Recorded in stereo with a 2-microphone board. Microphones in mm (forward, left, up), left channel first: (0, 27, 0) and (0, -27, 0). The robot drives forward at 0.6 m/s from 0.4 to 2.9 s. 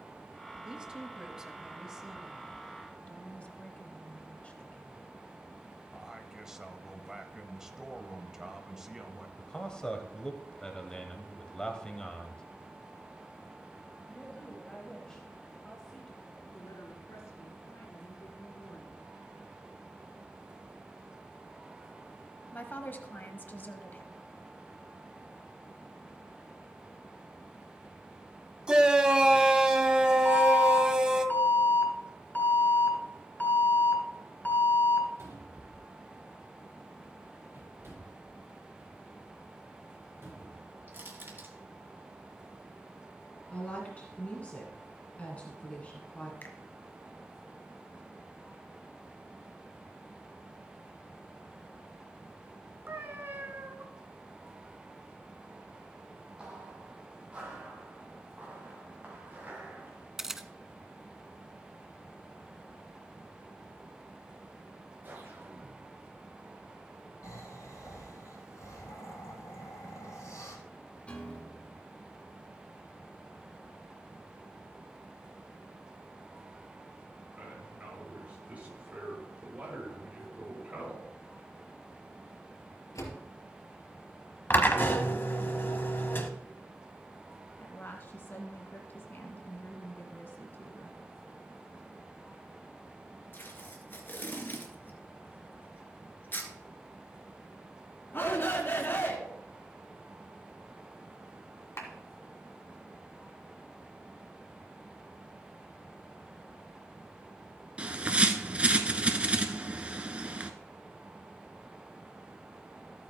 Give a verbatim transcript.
These two groups are very similar. Don't always break them when you watch them. I guess I'll go back in the storeroom, Tom, and see on what... The commissar looked at Elena with laughing eyes. You'll do what I wish. I'll see to it. The letter requests me to find you with me morning. My father's clients deserted him. I liked the music, answered Felicia quietly. Suddenly gripped his hand and drew him vigorously to her.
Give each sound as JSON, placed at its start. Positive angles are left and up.
{"t": 0.7, "sound": "a woman speaking", "side_deg": -15, "distance_m": 1.0}
{"t": 3.0, "sound": "a woman speaking", "side_deg": 25, "distance_m": 1.0}
{"t": 5.9, "sound": "a man speaking", "side_deg": -10, "distance_m": 0.9}
{"t": 9.4, "sound": "a man speaking", "side_deg": 15, "distance_m": 1.1}
{"t": 14.0, "sound": "a woman speaking", "side_deg": 10, "distance_m": 1.6}
{"t": 16.5, "sound": "a woman speaking", "side_deg": 65, "distance_m": 3.5}
{"t": 22.5, "sound": "a woman speaking", "side_deg": 35, "distance_m": 1.1}
{"t": 28.7, "sound": "a shout", "side_deg": -20, "distance_m": 1.3}
{"t": 30.2, "sound": "an alarm", "side_deg": 35, "distance_m": 2.5}
{"t": 35.2, "sound": "a cupboard door", "side_deg": -50, "distance_m": 5.0}
{"t": 40.9, "sound": "crushing", "side_deg": -45, "distance_m": 3.0}
{"t": 43.5, "sound": "a woman speaking", "side_deg": 25, "distance_m": 2.0}
{"t": 46.4, "sound": "a finger snap", "side_deg": 35, "distance_m": 1.5}
{"t": 52.9, "sound": "a cat meowing", "side_deg": -45, "distance_m": 1.2}
{"t": 56.4, "sound": "footsteps", "side_deg": -20, "distance_m": 5.5}
{"t": 60.2, "sound": "a camera shutter", "side_deg": -5, "distance_m": 0.6}
{"t": 65.0, "sound": "a whoosh", "side_deg": -40, "distance_m": 2.5}
{"t": 67.2, "sound": "snoring", "side_deg": 80, "distance_m": 4.0}
{"t": 71.1, "sound": "a piano", "side_deg": 25, "distance_m": 2.5}
{"t": 77.4, "sound": "a man speaking", "side_deg": -25, "distance_m": 5.0}
{"t": 83.0, "sound": "a door slam", "side_deg": 80, "distance_m": 4.0}
{"t": 84.5, "sound": "a drill", "side_deg": 40, "distance_m": 0.9}
{"t": 87.6, "sound": "a woman speaking", "side_deg": 40, "distance_m": 2.0}
{"t": 93.3, "sound": "tape being pulled", "side_deg": 45, "distance_m": 2.0}
{"t": 98.1, "sound": "a shout", "side_deg": 45, "distance_m": 2.5}
{"t": 101.8, "sound": "a clap", "side_deg": 55, "distance_m": 2.5}
{"t": 107.8, "sound": "a bird", "side_deg": -20, "distance_m": 1.0}